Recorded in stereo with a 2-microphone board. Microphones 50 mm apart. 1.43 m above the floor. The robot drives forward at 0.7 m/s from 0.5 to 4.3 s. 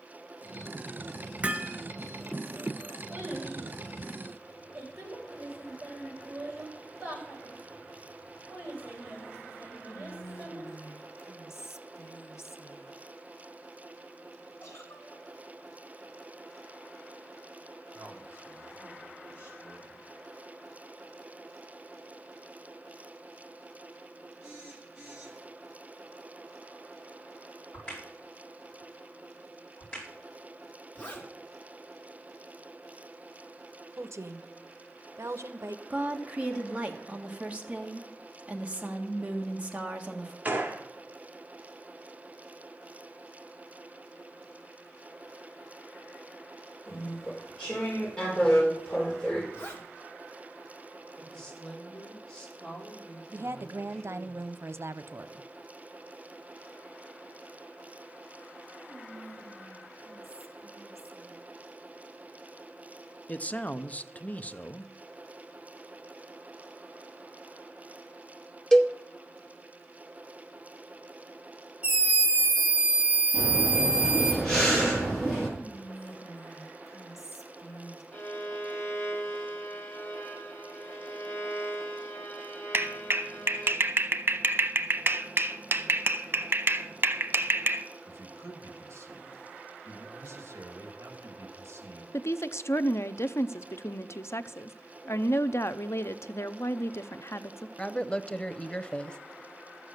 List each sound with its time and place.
1.4 s hammering: 25° right (ahead or behind), 1.0 m; by 1.8 s 20° right (ahead or behind), 1.2 m
3.1 s a child speaking: 20° right (ahead or behind), 5 m
9.8 s whispering: 55° left (ahead or behind), 0.8 m
14.6 s a giggle: 60° left (ahead or behind), 2.5 m
17.9 s a man speaking: 25° right (ahead or behind), 6.5 m
24.4 s a phone buzzing: 10° right (ahead or behind), 9.5 m
27.7 s a crack: 25° left (ahead or behind), 4.5 m
30.9 s a zipper: 35° left (ahead or behind), 3 m
34.0 s a woman speaking: 65° right (ahead or behind), 1.0 m
35.9 s a woman speaking: 25° right (ahead or behind), 1.7 m
40.5 s a gunshot: 35° right (ahead or behind), 2 m
46.9 s chewing: 15° left (ahead or behind), 4.5 m
49.5 s a zipper: 50° left (ahead or behind), 2.5 m
51.2 s a woman speaking: 15° left (ahead or behind), 3.5 m
53.3 s a woman speaking: 60° right (ahead or behind), 0.6 m
58.9 s whispering: 65° right (ahead or behind), 2.5 m
63.3 s a man speaking: 30° left (ahead or behind), 0.6 m
68.7 s a cowbell: 10° left (ahead or behind), 0.8 m
71.8 s a scream: 30° right (ahead or behind), 3 m
73.3 s breathing: 15° left (ahead or behind), 9.5 m
75.6 s whispering: 70° left (ahead or behind), 2 m
78.1 s a violin: 50° left (ahead or behind), 1.9 m
82.7 s a clap: 50° right (ahead or behind), 0.8 m
88.1 s a man speaking: 55° right (ahead or behind), 2.5 m
92.1 s a woman speaking: 60° left (ahead or behind), 0.5 m
97.8 s a woman speaking: 20° left (ahead or behind), 0.6 m